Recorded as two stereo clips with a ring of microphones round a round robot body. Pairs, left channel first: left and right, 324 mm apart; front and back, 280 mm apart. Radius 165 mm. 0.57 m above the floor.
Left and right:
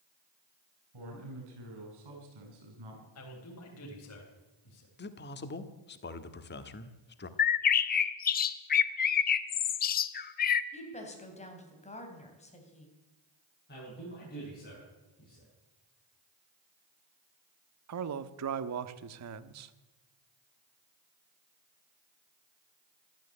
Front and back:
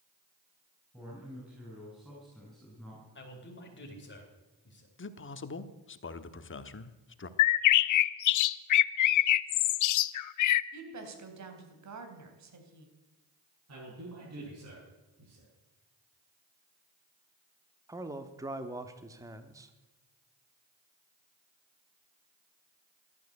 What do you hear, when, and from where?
0.9 s a man speaking: 95° right, 6.5 m; by 3.0 s 85° right, 5.5 m
3.1 s a man speaking: 50° left, 4 m
5.0 s a man speaking: 35° left, 1.3 m
7.4 s a bird: 25° left, 0.6 m
10.7 s a woman speaking: 160° left, 3.5 m
13.7 s a man speaking: 150° left, 7 m
17.9 s a man speaking: 105° right, 1.0 m